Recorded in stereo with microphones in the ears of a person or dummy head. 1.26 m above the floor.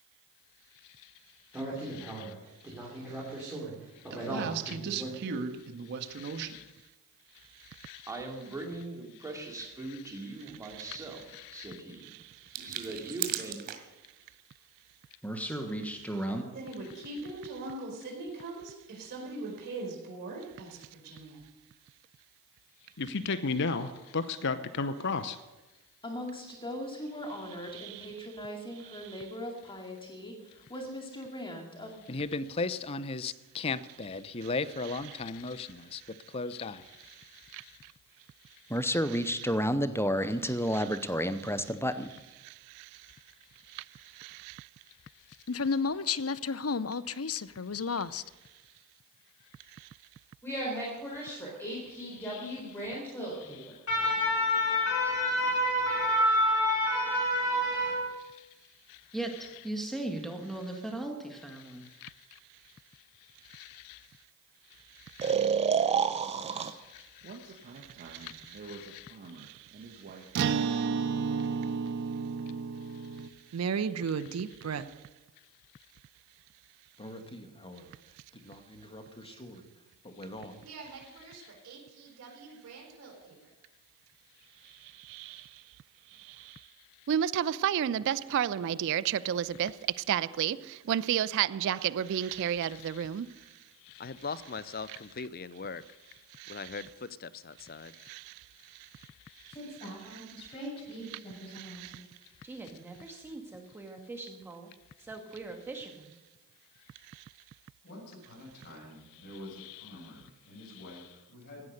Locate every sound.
1.5 s a man speaking: 15° right (ahead or behind), 3 m
4.1 s a man speaking: 60° right (ahead or behind), 1.4 m
8.1 s a man speaking: 20° right (ahead or behind), 2.5 m
12.6 s crushing: 50° right (ahead or behind), 2 m
15.2 s a man speaking: 10° left (ahead or behind), 1.3 m
16.5 s a woman speaking: 60° right (ahead or behind), 4.5 m
23.0 s a man speaking: 60° left (ahead or behind), 0.7 m
26.0 s a woman speaking: 20° left (ahead or behind), 2.5 m
32.1 s a man speaking: 35° left (ahead or behind), 0.7 m
38.7 s a man speaking: 10° left (ahead or behind), 0.6 m
45.5 s a woman speaking: 70° left (ahead or behind), 0.6 m
50.4 s a woman speaking: 15° left (ahead or behind), 4 m
53.9 s a siren: 80° left, 5.5 m; by 58.0 s 65° left (ahead or behind), 4 m
59.1 s a woman speaking: 5° left (ahead or behind), 1.6 m
65.2 s snoring: 30° right (ahead or behind), 0.7 m
67.2 s a man speaking: 50° right (ahead or behind), 1.7 m
70.3 s a guitar: 55° right (ahead or behind), 0.8 m
73.5 s a woman speaking: 75° right (ahead or behind), 0.9 m
77.0 s a man speaking: 25° left (ahead or behind), 1.5 m
80.6 s a woman speaking: 85° right, 5 m
87.1 s a woman speaking: 65° right (ahead or behind), 0.7 m
94.0 s a man speaking: 45° left (ahead or behind), 0.5 m
99.5 s a woman speaking: 30° left (ahead or behind), 8.5 m
102.4 s a woman speaking: 10° right (ahead or behind), 2.0 m
107.8 s a man speaking: 55° left (ahead or behind), 8 m